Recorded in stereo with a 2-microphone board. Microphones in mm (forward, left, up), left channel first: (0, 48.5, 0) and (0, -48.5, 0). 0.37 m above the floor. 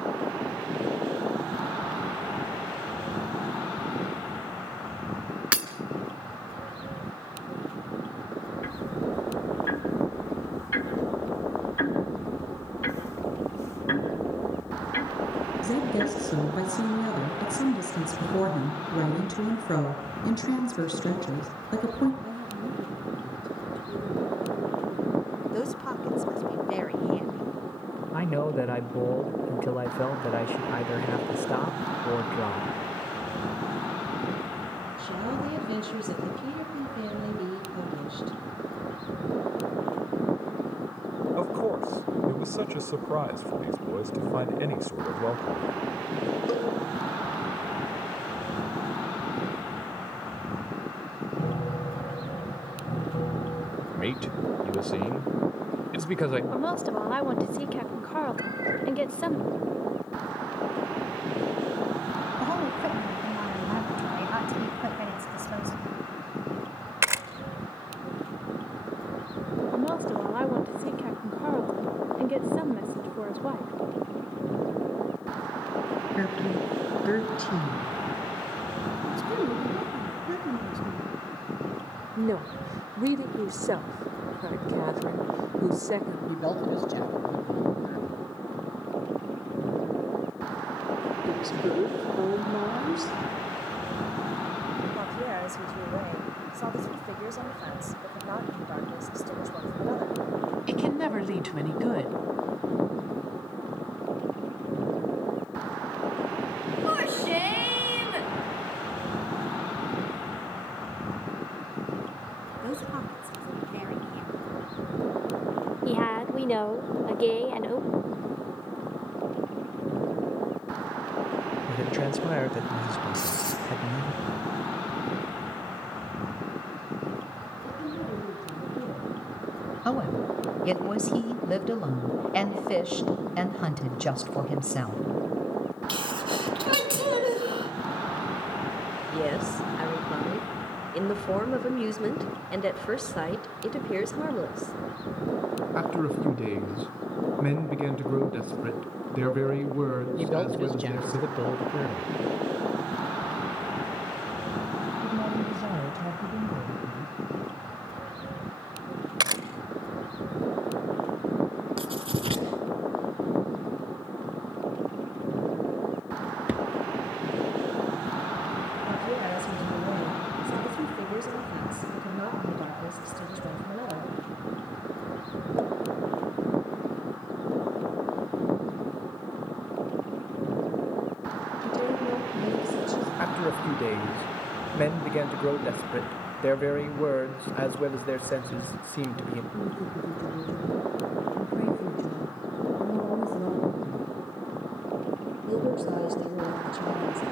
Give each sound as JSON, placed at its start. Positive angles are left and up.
{"t": 5.5, "sound": "breaking glass", "side_deg": -15, "distance_m": 2.5}
{"t": 8.6, "sound": "ticking", "side_deg": 30, "distance_m": 2.5}
{"t": 15.6, "sound": "a woman speaking", "side_deg": 45, "distance_m": 6.0}
{"t": 22.2, "sound": "a woman speaking", "side_deg": -65, "distance_m": 8.5}
{"t": 25.5, "sound": "a woman speaking", "side_deg": 5, "distance_m": 1.0}
{"t": 28.1, "sound": "a man speaking", "side_deg": 25, "distance_m": 1.0}
{"t": 35.0, "sound": "a woman speaking", "side_deg": -70, "distance_m": 7.5}
{"t": 41.4, "sound": "a man speaking", "side_deg": -30, "distance_m": 1.3}
{"t": 46.5, "sound": "a cowbell", "side_deg": 40, "distance_m": 4.5}
{"t": 51.4, "sound": "a piano", "side_deg": 60, "distance_m": 1.3}
{"t": 53.9, "sound": "a man speaking", "side_deg": 10, "distance_m": 0.9}
{"t": 56.5, "sound": "a woman speaking", "side_deg": 10, "distance_m": 1.1}
{"t": 58.4, "sound": "a cat meowing", "side_deg": -40, "distance_m": 2.5}
{"t": 62.4, "sound": "a woman speaking", "side_deg": -25, "distance_m": 2.5}
{"t": 67.0, "sound": "a camera shutter", "side_deg": -30, "distance_m": 1.2}
{"t": 69.7, "sound": "a woman speaking", "side_deg": -20, "distance_m": 1.0}
{"t": 76.2, "sound": "a woman speaking", "side_deg": 10, "distance_m": 4.0}
{"t": 79.1, "sound": "a man speaking", "side_deg": -40, "distance_m": 4.5}
{"t": 82.2, "sound": "a woman speaking", "side_deg": -40, "distance_m": 1.0}
{"t": 86.3, "sound": "a man speaking", "side_deg": 40, "distance_m": 2.5}
{"t": 91.3, "sound": "a woman speaking", "side_deg": -45, "distance_m": 7.5}
{"t": 94.9, "sound": "a woman speaking", "side_deg": -35, "distance_m": 1.3}
{"t": 100.7, "sound": "a woman speaking", "side_deg": -10, "distance_m": 3.0}
{"t": 106.8, "sound": "a shout", "side_deg": -20, "distance_m": 3.0}
{"t": 112.6, "sound": "a woman speaking", "side_deg": -20, "distance_m": 4.0}
{"t": 115.8, "sound": "a woman speaking", "side_deg": 15, "distance_m": 0.9}
{"t": 121.7, "sound": "a man speaking", "side_deg": 5, "distance_m": 1.0}
{"t": 123.1, "sound": "writing", "side_deg": 50, "distance_m": 4.5}
{"t": 127.6, "sound": "a woman speaking", "side_deg": 45, "distance_m": 5.5}
{"t": 129.8, "sound": "a woman speaking", "side_deg": 10, "distance_m": 1.7}
{"t": 135.9, "sound": "a sneeze", "side_deg": -65, "distance_m": 3.5}
{"t": 139.1, "sound": "a woman speaking", "side_deg": 10, "distance_m": 1.5}
{"t": 145.8, "sound": "a man speaking", "side_deg": -15, "distance_m": 4.0}
{"t": 150.2, "sound": "a man speaking", "side_deg": -10, "distance_m": 1.0}
{"t": 155.0, "sound": "a woman speaking", "side_deg": -40, "distance_m": 1.7}
{"t": 159.2, "sound": "a camera shutter", "side_deg": -45, "distance_m": 1.3}
{"t": 161.8, "sound": "writing", "side_deg": -80, "distance_m": 3.0}
{"t": 166.2, "sound": "a drawer", "side_deg": -15, "distance_m": 1.5}
{"t": 168.8, "sound": "a woman speaking", "side_deg": -55, "distance_m": 7.5}
{"t": 175.6, "sound": "a pop", "side_deg": -25, "distance_m": 0.8}
{"t": 181.6, "sound": "a woman speaking", "side_deg": -45, "distance_m": 9.0}
{"t": 183.2, "sound": "a man speaking", "side_deg": 20, "distance_m": 1.1}
{"t": 189.5, "sound": "a woman speaking", "side_deg": 25, "distance_m": 5.5}
{"t": 195.4, "sound": "a woman speaking", "side_deg": -75, "distance_m": 6.5}